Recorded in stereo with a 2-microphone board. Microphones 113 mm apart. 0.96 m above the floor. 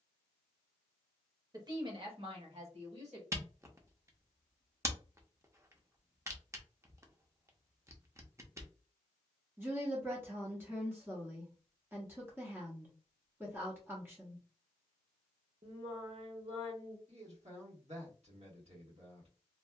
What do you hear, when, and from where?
1.5 s a woman speaking: 35° right (ahead or behind), 0.9 m; by 3.2 s 65° right (ahead or behind), 1.7 m
3.3 s a camera shutter: 25° right (ahead or behind), 0.6 m
9.6 s a woman speaking: 20° right (ahead or behind), 0.7 m
15.6 s singing: 60° right (ahead or behind), 1.2 m
17.1 s a man speaking: 65° right (ahead or behind), 1.5 m